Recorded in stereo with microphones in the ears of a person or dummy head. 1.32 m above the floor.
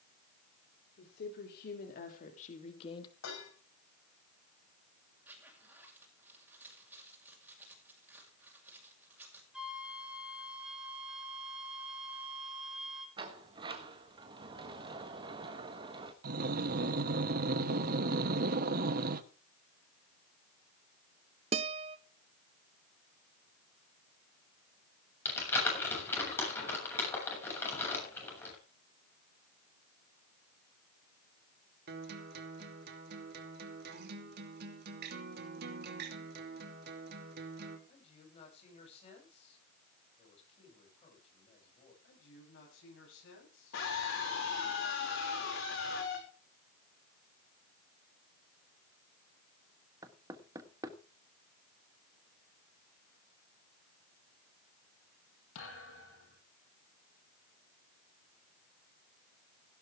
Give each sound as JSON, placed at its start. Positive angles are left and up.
{"t": 1.0, "sound": "a woman speaking", "side_deg": 75, "distance_m": 3.5}
{"t": 3.2, "sound": "dishes clattering", "side_deg": 70, "distance_m": 5.0}
{"t": 5.3, "sound": "a zipper", "side_deg": 0, "distance_m": 6.5}
{"t": 9.5, "sound": "a flute", "side_deg": 0, "distance_m": 4.0}
{"t": 13.2, "sound": "a sliding door", "side_deg": -35, "distance_m": 1.4}
{"t": 16.2, "sound": "breathing", "side_deg": -45, "distance_m": 1.2}
{"t": 21.5, "sound": "a guitar", "side_deg": -30, "distance_m": 0.5}
{"t": 25.2, "sound": "crumpling", "side_deg": 20, "distance_m": 7.0}
{"t": 31.9, "sound": "a guitar", "side_deg": -50, "distance_m": 2.5}
{"t": 37.9, "sound": "a man speaking", "side_deg": 45, "distance_m": 8.0}
{"t": 42.0, "sound": "a man speaking", "side_deg": 85, "distance_m": 9.0}
{"t": 43.7, "sound": "a scream", "side_deg": 55, "distance_m": 5.5}
{"t": 50.0, "sound": "knocking", "side_deg": -10, "distance_m": 1.4}
{"t": 55.5, "sound": "a thud", "side_deg": 80, "distance_m": 8.0}